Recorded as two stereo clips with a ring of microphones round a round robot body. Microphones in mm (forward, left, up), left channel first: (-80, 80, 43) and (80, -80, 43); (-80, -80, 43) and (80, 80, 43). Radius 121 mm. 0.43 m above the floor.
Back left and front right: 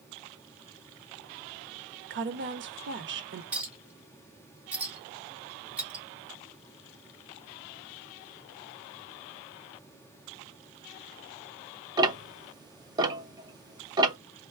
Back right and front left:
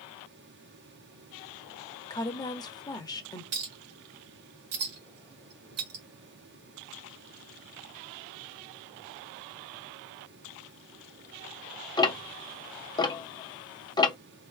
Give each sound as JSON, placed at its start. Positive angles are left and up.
{"t": 2.1, "sound": "a woman speaking", "azimuth_deg": -65, "distance_m": 1.2}
{"t": 3.5, "sound": "a clink", "azimuth_deg": 40, "distance_m": 2.5}
{"t": 12.0, "sound": "ticking", "azimuth_deg": -90, "distance_m": 0.9}